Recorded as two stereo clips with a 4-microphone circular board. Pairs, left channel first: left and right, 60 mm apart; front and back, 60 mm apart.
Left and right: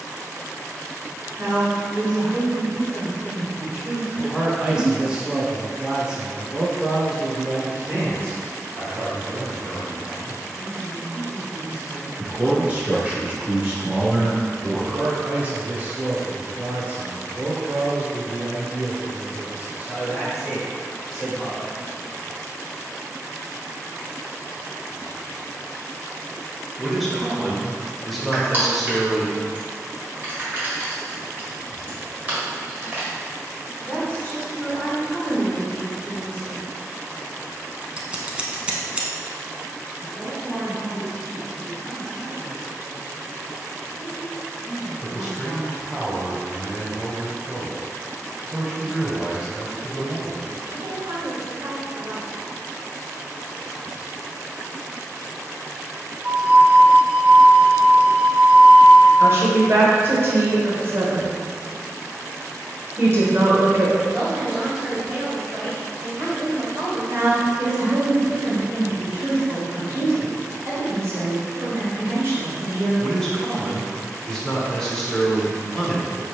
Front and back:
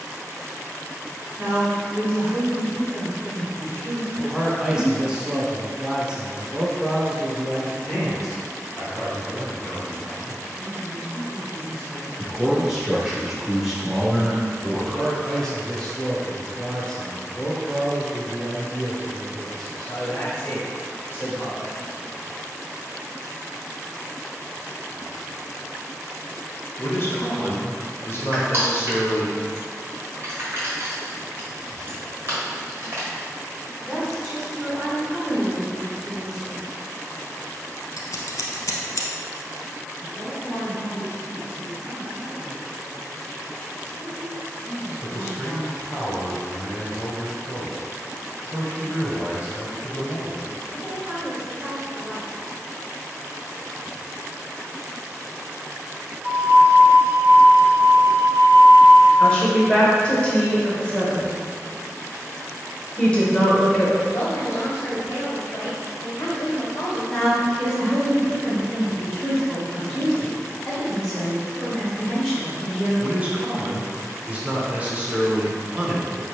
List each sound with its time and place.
1.4 s a woman speaking: 155° right, 1.5 m
4.2 s a man speaking: 135° right, 0.8 m
7.9 s a man speaking: 85° right, 1.7 m
10.6 s a man speaking: 145° left, 0.9 m
12.2 s a man speaking: 105° right, 1.1 m
14.8 s a man speaking: 65° right, 0.8 m
19.9 s a man speaking: 5° right, 1.0 m
26.8 s a man speaking: straight ahead, 1.1 m
28.3 s crushing: 140° right, 1.6 m
33.8 s a woman speaking: 85° left, 1.5 m
38.0 s scissors: 20° right, 0.6 m
40.0 s a woman speaking: 15° left, 1.7 m
45.0 s a man speaking: 10° right, 2.0 m
50.7 s a woman speaking: 105° right, 1.3 m
56.2 s a flute: 155° right, 0.8 m
59.2 s a woman speaking: 65° right, 1.1 m
64.1 s a woman speaking: 15° right, 2.0 m
67.1 s a woman speaking: 75° right, 1.9 m
73.0 s a man speaking: 160° left, 0.9 m